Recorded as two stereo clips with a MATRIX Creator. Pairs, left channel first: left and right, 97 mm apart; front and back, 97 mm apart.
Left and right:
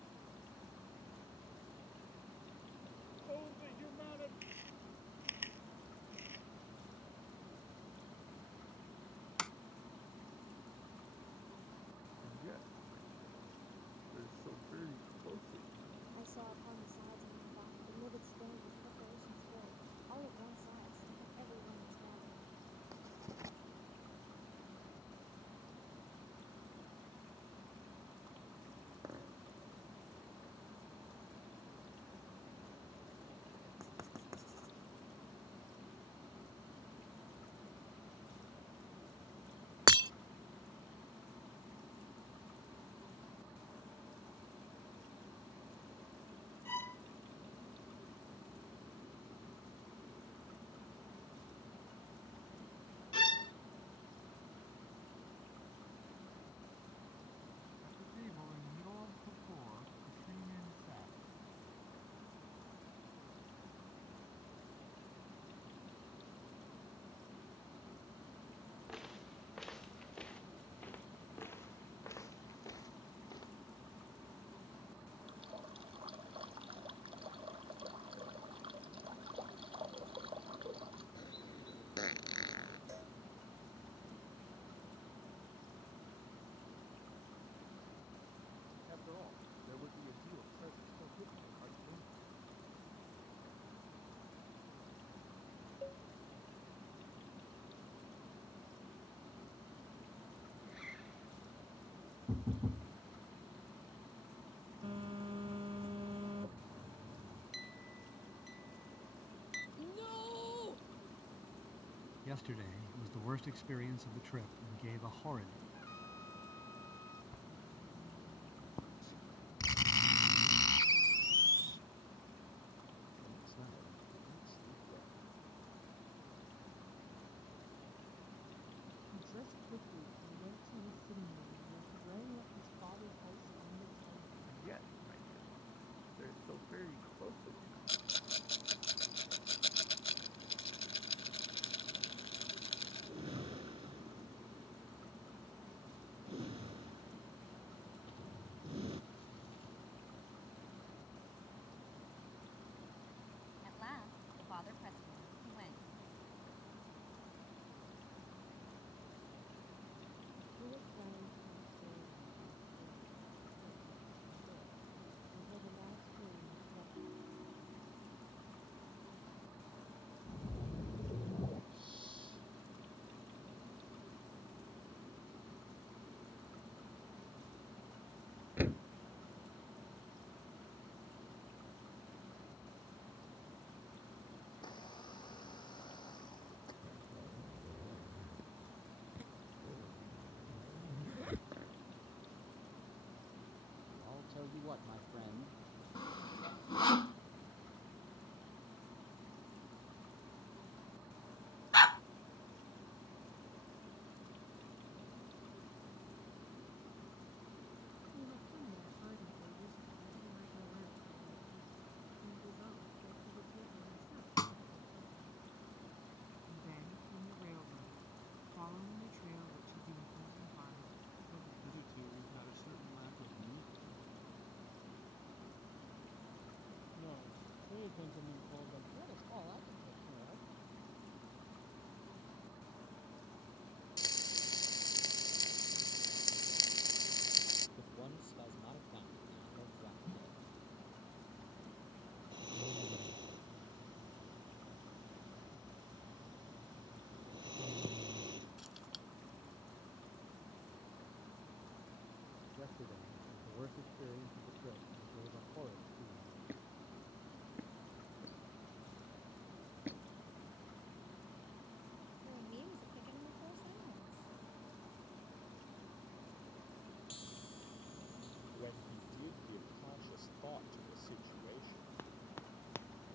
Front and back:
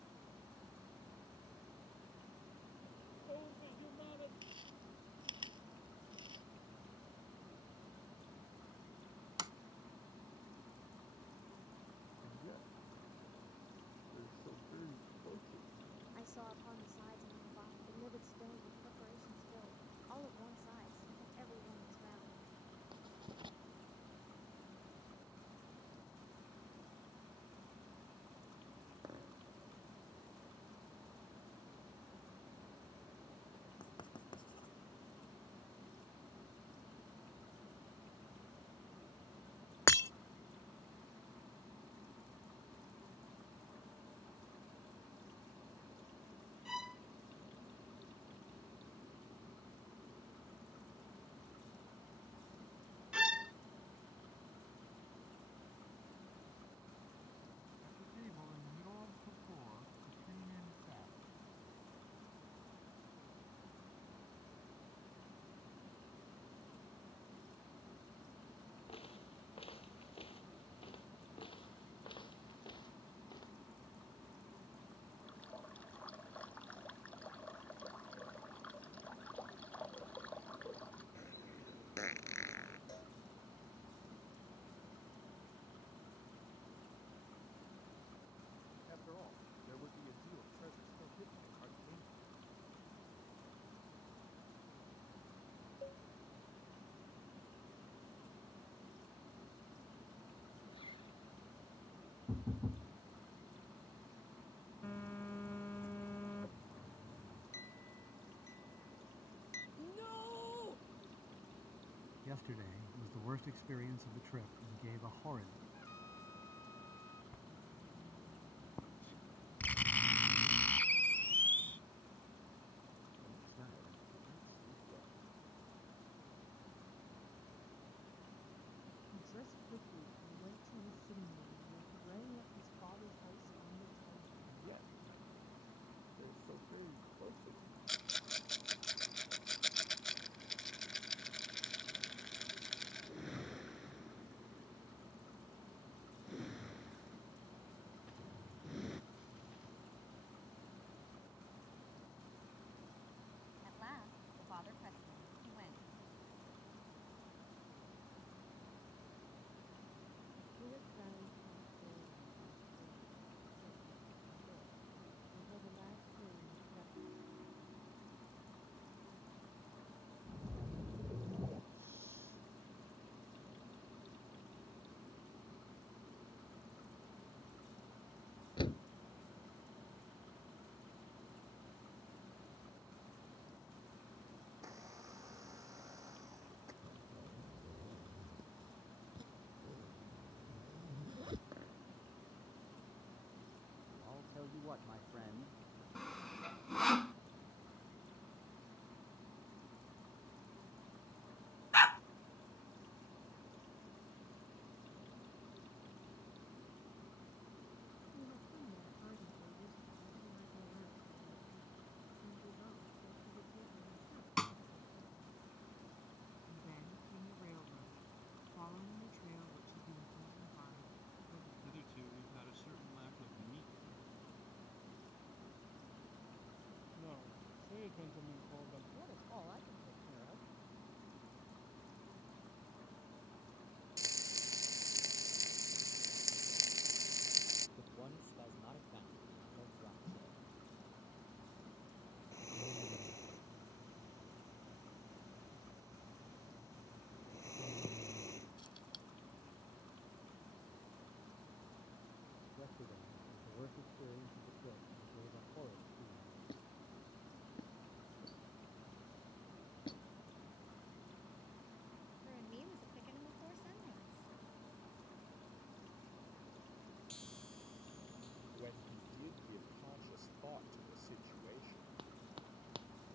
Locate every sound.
2.9 s a shout: 30° left; by 4.3 s 20° left
4.4 s chewing: 155° right
9.4 s a sliding door: 170° left
12.2 s a man speaking: 30° right
16.1 s a woman speaking: 95° right
22.9 s writing: 145° right
29.0 s a dropped coin: 140° right
33.8 s writing: 35° right
39.9 s breaking glass: 55° right
46.6 s a violin: 105° left
53.1 s a violin: 100° left
57.8 s a man speaking: 135° right
68.9 s footsteps: 5° right; by 73.6 s 45° left
75.3 s a running tap: 75° right
81.2 s a bird: 55° left
82.9 s a cowbell: 40° right
88.9 s a man speaking: 55° right
95.8 s a cowbell: 15° left
100.6 s a zipper: 5° right
102.3 s knocking: 115° right
104.8 s a phone buzzing: 65° right
107.5 s a clink: 5° right
109.8 s a shout: 65° left
112.2 s a man speaking: straight behind
115.7 s a trumpet: 45° left
117.3 s writing: 65° left
123.2 s a man speaking: 110° left
129.1 s a woman speaking: 50° right
134.5 s a man speaking: 165° left
137.9 s a rattle: 85° left
143.0 s a whoosh: 95° right
148.0 s an explosion: 100° left
153.6 s a woman speaking: 150° left
160.6 s a woman speaking: 110° right
166.9 s a ringtone: 145° right
170.3 s a splash: 115° left
171.7 s a hiss: 115° right
178.6 s a door slam: 25° right
184.5 s a blender: 125° left
186.8 s a zipper: 160° right
191.5 s a dropped coin: 135° right
193.9 s a man speaking: 115° right
195.9 s sawing: 85° left
201.7 s a dog barking: 55° left
208.1 s a woman speaking: 40° right
214.4 s a snare drum: 80° left
216.4 s a woman speaking: 45° right
221.6 s a man speaking: 95° left
226.9 s a woman speaking: 100° left
228.9 s a man speaking: 105° right
234.0 s frying: 130° left
237.8 s a man speaking: 70° left
240.1 s a snare drum: 25° left
242.3 s snoring: 55° right
248.6 s keys jangling: 5° right
252.6 s a man speaking: 30° right
256.5 s a squeak: 20° right
262.2 s a woman speaking: 100° right
267.1 s a chime: 85° left
268.5 s a man speaking: 130° left
272.0 s running footsteps: 155° left